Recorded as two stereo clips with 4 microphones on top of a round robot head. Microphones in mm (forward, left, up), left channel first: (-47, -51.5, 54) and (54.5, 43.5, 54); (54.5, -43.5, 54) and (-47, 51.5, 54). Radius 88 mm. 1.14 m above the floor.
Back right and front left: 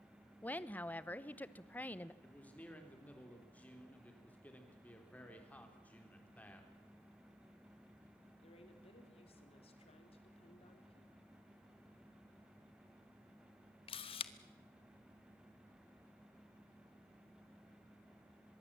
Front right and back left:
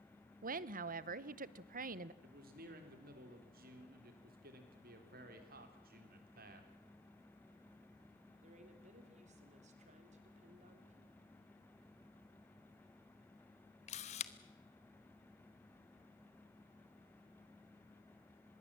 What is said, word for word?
When, however, he took to praying about it was nearing the middle of June, and it was getting to be a very hot June cloud. There ain't a bit of use in us trying to depend on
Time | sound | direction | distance
0.4 | a woman speaking | 145° left | 0.9 m
2.2 | a man speaking | 145° left | 3.5 m
8.4 | a woman speaking | 175° left | 3 m
13.9 | a camera shutter | 85° right | 1.0 m